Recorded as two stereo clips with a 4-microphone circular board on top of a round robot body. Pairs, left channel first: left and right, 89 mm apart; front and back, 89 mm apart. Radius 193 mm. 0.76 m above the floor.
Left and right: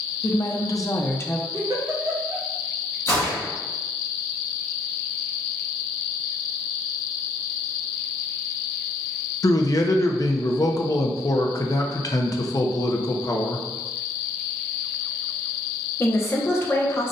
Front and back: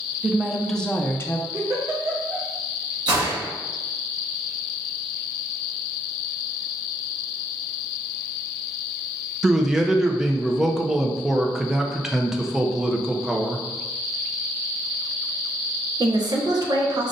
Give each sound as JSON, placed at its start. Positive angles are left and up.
{"t": 0.2, "sound": "a woman speaking", "azimuth_deg": 110, "distance_m": 1.1}
{"t": 1.5, "sound": "a giggle", "azimuth_deg": -130, "distance_m": 1.4}
{"t": 3.1, "sound": "a gunshot", "azimuth_deg": 145, "distance_m": 1.9}
{"t": 9.4, "sound": "a man speaking", "azimuth_deg": 100, "distance_m": 1.0}
{"t": 16.0, "sound": "a woman speaking", "azimuth_deg": 150, "distance_m": 1.3}